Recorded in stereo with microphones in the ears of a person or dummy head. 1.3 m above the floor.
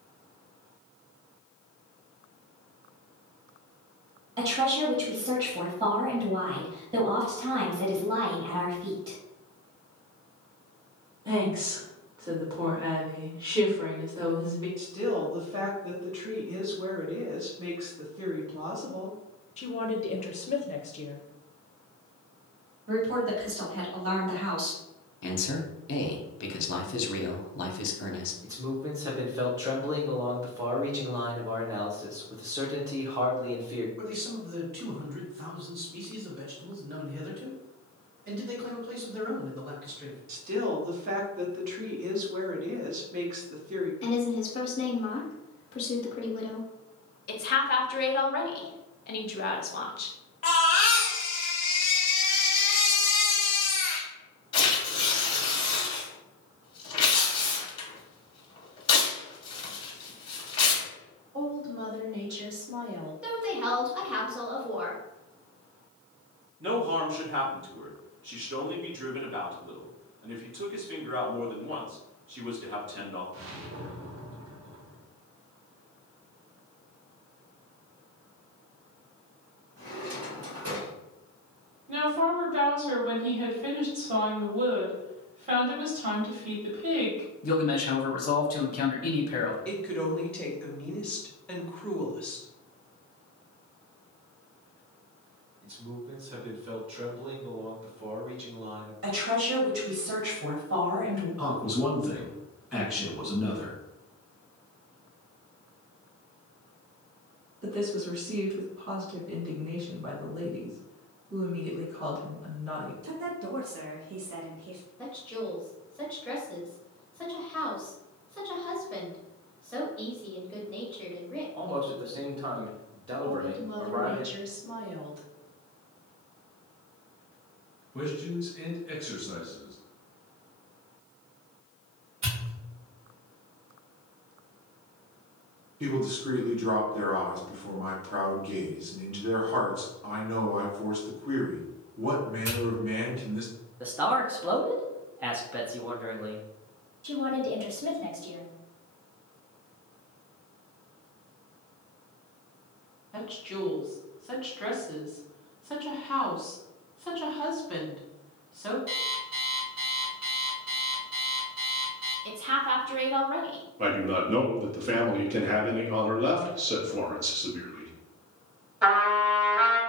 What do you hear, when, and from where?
4.4 s a woman speaking: 30° right (ahead or behind), 1.3 m
11.2 s a woman speaking: 15° right (ahead or behind), 0.9 m
14.8 s a woman speaking: 25° right (ahead or behind), 1.2 m
19.6 s a woman speaking: 40° left (ahead or behind), 0.5 m
22.9 s a woman speaking: 80° right, 1.3 m
25.2 s a man speaking: 70° left (ahead or behind), 0.7 m
28.4 s a man speaking: 10° right (ahead or behind), 0.6 m
34.0 s a man speaking: 55° right (ahead or behind), 1.2 m
40.3 s a woman speaking: 50° right (ahead or behind), 0.8 m
44.0 s a woman speaking: 30° left (ahead or behind), 0.6 m
47.3 s a woman speaking: 45° left (ahead or behind), 0.6 m
50.4 s a baby crying: 40° left (ahead or behind), 0.5 m
54.5 s tearing paper: 25° left (ahead or behind), 0.8 m
61.3 s a woman speaking: 55° right (ahead or behind), 1.4 m
63.2 s a woman speaking: 10° right (ahead or behind), 0.9 m
66.6 s a man speaking: 55° right (ahead or behind), 0.9 m
73.3 s a whoosh: 75° right (ahead or behind), 0.5 m
79.8 s a drawer: 50° right (ahead or behind), 1.4 m
81.9 s a woman speaking: 35° right (ahead or behind), 1.2 m
87.4 s a man speaking: 50° left (ahead or behind), 0.6 m
89.7 s a woman speaking: 5° left (ahead or behind), 0.8 m
95.6 s a man speaking: 40° right (ahead or behind), 1.3 m
99.0 s a woman speaking: 70° right (ahead or behind), 1.5 m
101.4 s a man speaking: centre (ahead or behind), 1.4 m
107.6 s a woman speaking: 70° right (ahead or behind), 1.6 m
113.0 s a woman speaking: 70° right (ahead or behind), 0.5 m
115.0 s a woman speaking: 5° right (ahead or behind), 0.8 m
121.5 s a man speaking: 20° right (ahead or behind), 0.7 m
123.2 s a woman speaking: 65° right (ahead or behind), 1.0 m
127.9 s a man speaking: centre (ahead or behind), 1.4 m
132.2 s a pop: 45° right (ahead or behind), 1.2 m
135.8 s a man speaking: 30° right (ahead or behind), 0.7 m
142.4 s a pop: 50° right (ahead or behind), 0.8 m
143.8 s a man speaking: 10° right (ahead or behind), 0.5 m
147.0 s a woman speaking: 65° right (ahead or behind), 1.2 m
153.1 s a woman speaking: 5° left (ahead or behind), 1.0 m
158.9 s an alarm clock: 65° right (ahead or behind), 1.3 m
162.2 s a woman speaking: 35° right (ahead or behind), 0.5 m
163.8 s a man speaking: 45° right (ahead or behind), 0.7 m
168.8 s a trumpet: 15° right (ahead or behind), 1.0 m